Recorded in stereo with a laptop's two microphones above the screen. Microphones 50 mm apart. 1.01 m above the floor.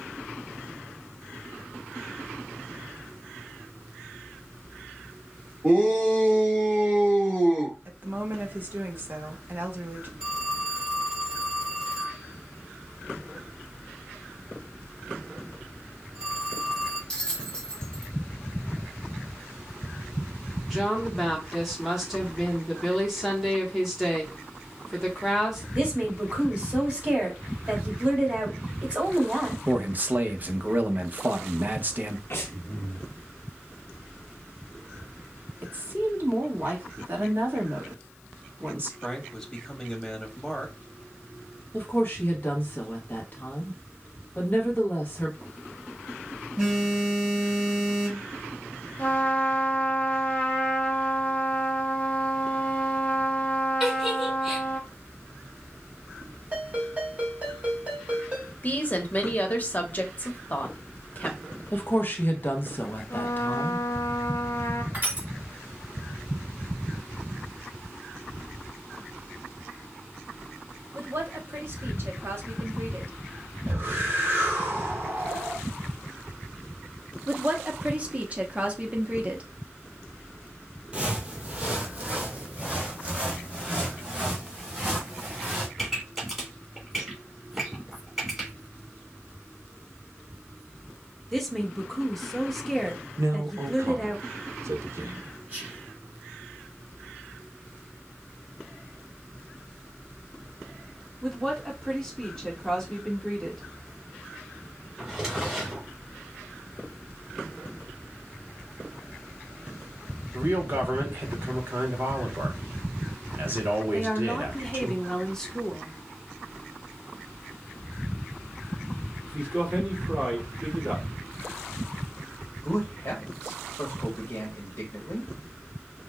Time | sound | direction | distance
5.6 | a shout | 15° right (ahead or behind) | 2 m
7.8 | a woman speaking | 40° right (ahead or behind) | 1.0 m
10.2 | a phone ringing | 15° right (ahead or behind) | 3 m
17.1 | a bell | 10° left (ahead or behind) | 1.6 m
20.7 | a woman speaking | 5° right (ahead or behind) | 0.9 m
25.8 | a woman speaking | 25° right (ahead or behind) | 2.5 m
29.7 | a man speaking | 35° right (ahead or behind) | 0.7 m
32.3 | breathing | 50° left (ahead or behind) | 1.0 m
35.6 | a woman speaking | 45° right (ahead or behind) | 1.7 m
39.0 | a man speaking | 10° left (ahead or behind) | 1.4 m
41.7 | a woman speaking | 35° left (ahead or behind) | 0.8 m
45.4 | a phone buzzing | 20° right (ahead or behind) | 3 m
49.0 | a trumpet | 30° left (ahead or behind) | 0.9 m
53.8 | a giggle | 10° right (ahead or behind) | 2 m
56.5 | a ringtone | 25° right (ahead or behind) | 1.9 m
58.6 | a woman speaking | 35° left (ahead or behind) | 1.0 m
61.7 | a woman speaking | 40° left (ahead or behind) | 0.6 m
63.1 | a trumpet | 70° left (ahead or behind) | 0.5 m
64.9 | crushing | 35° right (ahead or behind) | 2.5 m
70.9 | a woman speaking | 50° right (ahead or behind) | 1.0 m
73.7 | a whoosh | 50° right (ahead or behind) | 1.0 m
77.3 | a woman speaking | 25° right (ahead or behind) | 0.7 m
80.9 | footsteps | 25° right (ahead or behind) | 1.1 m
85.8 | a pop | 5° right (ahead or behind) | 2.5 m
91.3 | a woman speaking | centre (ahead or behind) | 1.1 m
93.2 | a man speaking | 65° right (ahead or behind) | 0.7 m
95.5 | whispering | 40° right (ahead or behind) | 2 m
101.2 | a woman speaking | centre (ahead or behind) | 1.8 m
105.0 | a drawer | 15° right (ahead or behind) | 2 m
110.3 | a man speaking | 45° right (ahead or behind) | 1.2 m
113.9 | a woman speaking | 15° left (ahead or behind) | 0.9 m
119.2 | a man speaking | 35° right (ahead or behind) | 2.5 m
122.6 | a man speaking | 60° left (ahead or behind) | 1.1 m